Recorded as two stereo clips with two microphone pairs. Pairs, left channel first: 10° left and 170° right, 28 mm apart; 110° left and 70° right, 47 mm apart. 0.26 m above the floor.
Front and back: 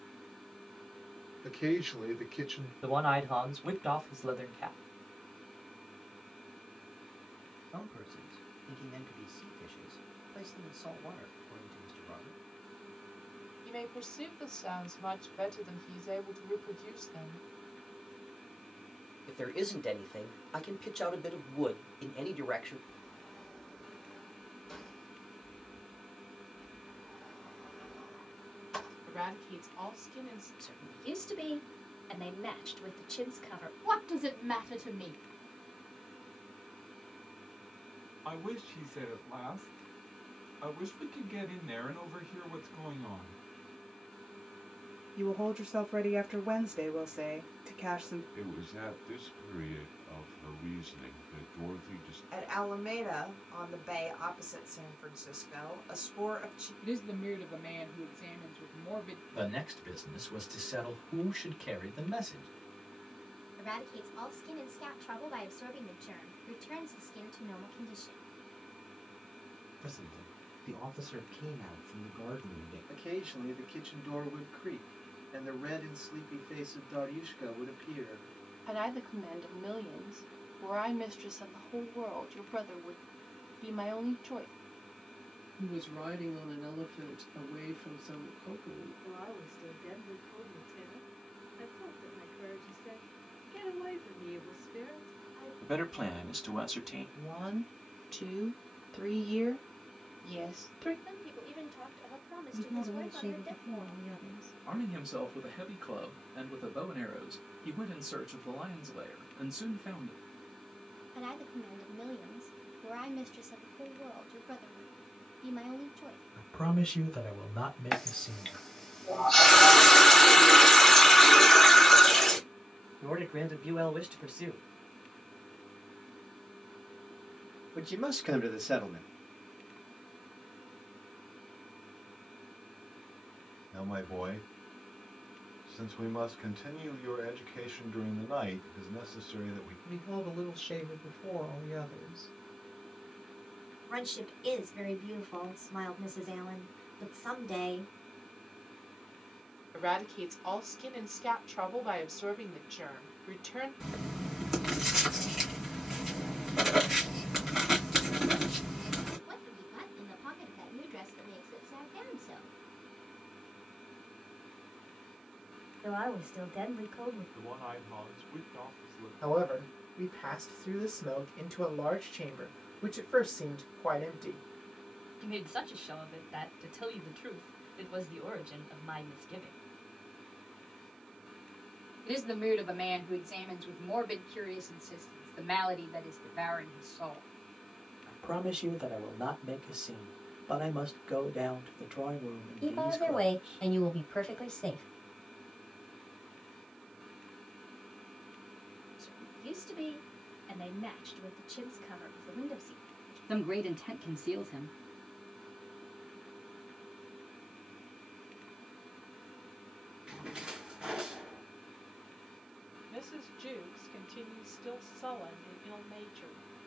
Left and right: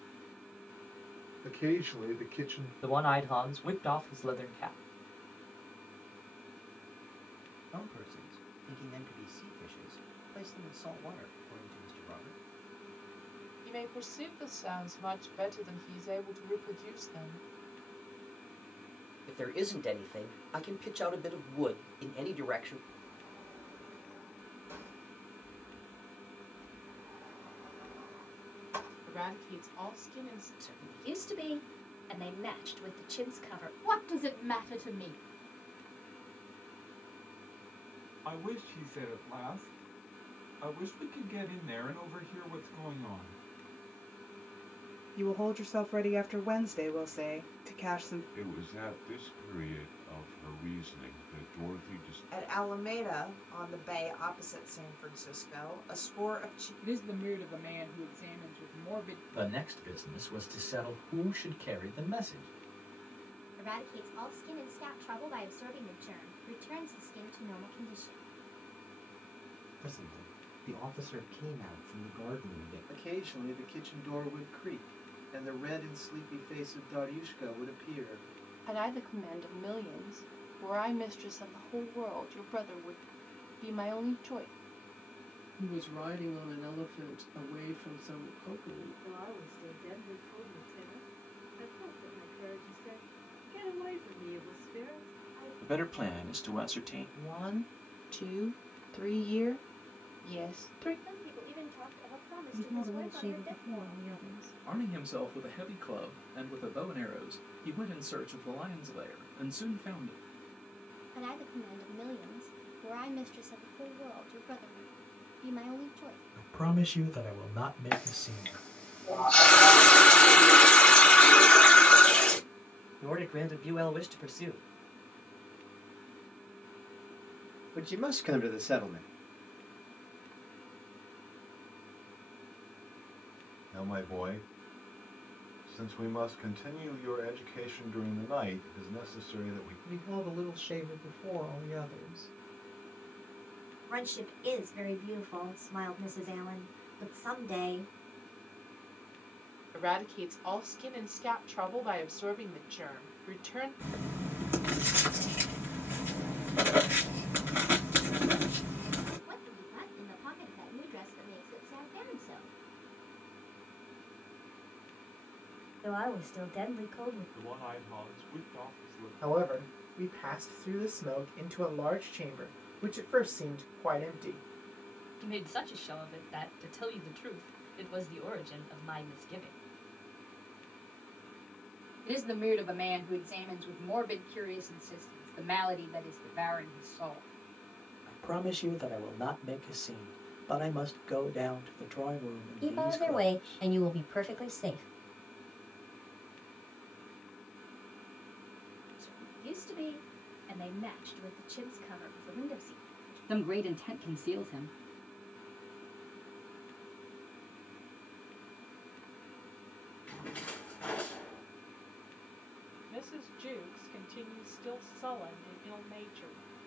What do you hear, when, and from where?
1.4 s a man speaking: 95° right, 2.0 m
2.8 s a man speaking: 135° left, 1.2 m
7.7 s a man speaking: 110° right, 1.6 m
13.7 s a woman speaking: 10° left, 1.0 m
19.3 s a man speaking: 25° right, 0.9 m
22.9 s a sliding door: 70° right, 2.5 m
29.1 s a woman speaking: 100° right, 1.7 m
30.6 s a woman speaking: 25° left, 0.9 m
33.8 s a woman speaking: 155° left, 1.4 m
38.2 s a man speaking: 105° right, 2.5 m
45.2 s a woman speaking: 140° right, 1.1 m
48.3 s a man speaking: 140° left, 1.6 m
52.3 s a woman speaking: 160° left, 1.7 m
56.8 s a woman speaking: 60° right, 2.5 m
59.3 s a man speaking: 85° right, 2 m
63.6 s a woman speaking: 70° right, 1.4 m
69.8 s a man speaking: 120° right, 1.6 m
72.9 s a man speaking: 130° right, 1.3 m
78.7 s a woman speaking: 135° right, 1.4 m
85.6 s a woman speaking: 105° right, 1.8 m
89.0 s a woman speaking: 95° right, 2.5 m
95.6 s a man speaking: 130° right, 1.2 m
97.2 s a woman speaking: 100° left, 1.0 m
101.0 s a woman speaking: 90° right, 2.5 m
102.5 s a woman speaking: 60° right, 2 m
104.7 s a man speaking: 100° right, 1.1 m
111.2 s a woman speaking: 115° right, 1.2 m
116.4 s a man speaking: 25° left, 1.6 m
117.9 s a running tap: 75° left, 0.7 m
123.0 s a man speaking: 155° right, 1.3 m
127.8 s a man speaking: 110° right, 1.2 m
133.7 s a man speaking: 125° right, 2.0 m
139.8 s a woman speaking: 50° right, 1.0 m
143.9 s a woman speaking: 100° right, 2 m
149.7 s a woman speaking: 75° right, 1.2 m
153.8 s writing: 90° right, 1.9 m
159.3 s a woman speaking: 100° right, 2.5 m
165.8 s a woman speaking: 165° right, 1.3 m
167.3 s a man speaking: 130° right, 1.9 m
169.2 s a man speaking: 70° right, 1.3 m
175.2 s a woman speaking: 165° right, 1.3 m
182.1 s a woman speaking: 95° right, 2 m
188.1 s a man speaking: 165° right, 1.1 m
192.6 s a woman speaking: 35° left, 1.0 m
199.0 s a woman speaking: 70° right, 1.6 m
203.3 s a man speaking: 120° right, 2 m
210.1 s a splash: 155° left, 1.5 m
212.9 s a woman speaking: 90° right, 1.2 m